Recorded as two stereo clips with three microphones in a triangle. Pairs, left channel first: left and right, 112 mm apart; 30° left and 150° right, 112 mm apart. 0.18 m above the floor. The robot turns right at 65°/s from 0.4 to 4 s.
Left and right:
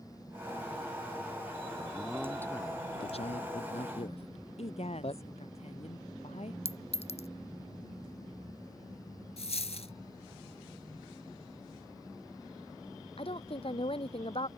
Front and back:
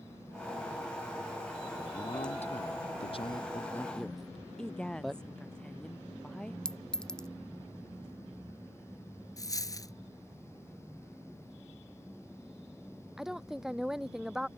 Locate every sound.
1.7 s a man speaking: 30° right; by 5.2 s 120° left
4.6 s a woman speaking: 115° left
6.7 s a clink: 115° left
9.4 s a dropped coin: 85° left
13.2 s a woman speaking: 125° left